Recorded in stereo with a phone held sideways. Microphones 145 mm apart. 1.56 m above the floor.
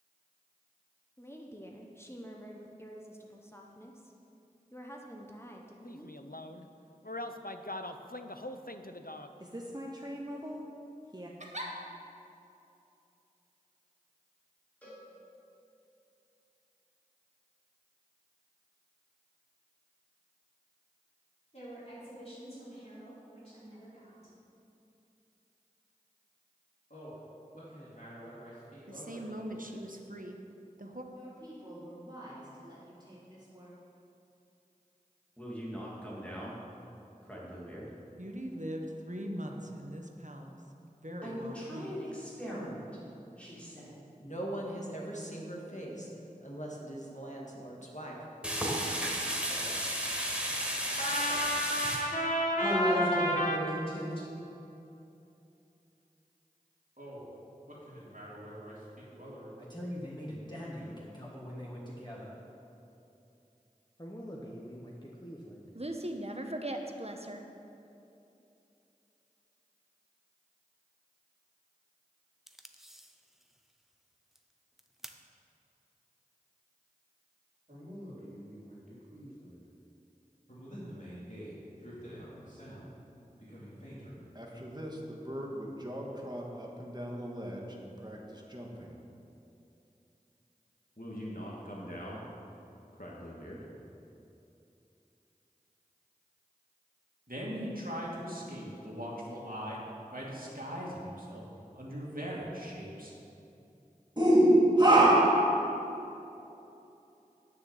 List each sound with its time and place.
1.2 s a woman speaking: 15° left (ahead or behind), 0.8 m
5.8 s a man speaking: 85° left, 0.6 m
9.4 s a woman speaking: 25° right (ahead or behind), 0.7 m
11.4 s a giggle: 55° right (ahead or behind), 1.4 m
14.8 s a cowbell: 10° left (ahead or behind), 3 m
21.5 s a woman speaking: 45° left (ahead or behind), 4 m
26.9 s a man speaking: 65° left (ahead or behind), 3.5 m
28.9 s a woman speaking: 70° right (ahead or behind), 0.9 m
31.1 s a woman speaking: 30° right (ahead or behind), 3.5 m
35.4 s a man speaking: 10° left (ahead or behind), 2.5 m
38.2 s a woman speaking: 60° right (ahead or behind), 1.0 m
41.2 s a woman speaking: 10° left (ahead or behind), 3.5 m
44.2 s a woman speaking: 55° left (ahead or behind), 1.7 m
48.4 s frying: 10° right (ahead or behind), 1.5 m
51.0 s a trumpet: 60° left (ahead or behind), 1.1 m
52.6 s a woman speaking: 35° left (ahead or behind), 3.5 m
57.0 s a man speaking: 70° right (ahead or behind), 3.5 m
59.6 s a man speaking: 30° left (ahead or behind), 1.8 m
64.0 s a man speaking: 30° left (ahead or behind), 0.9 m
65.8 s a woman speaking: 45° right (ahead or behind), 0.9 m
72.5 s tape being pulled: 5° right (ahead or behind), 0.5 m
77.7 s a man speaking: 70° right (ahead or behind), 3.5 m
80.5 s a man speaking: 60° left (ahead or behind), 2.5 m
84.3 s a man speaking: 30° right (ahead or behind), 1.4 m
91.0 s a man speaking: 75° left (ahead or behind), 1.4 m
97.3 s a man speaking: 80° right, 2 m
104.2 s a shout: 30° right (ahead or behind), 2 m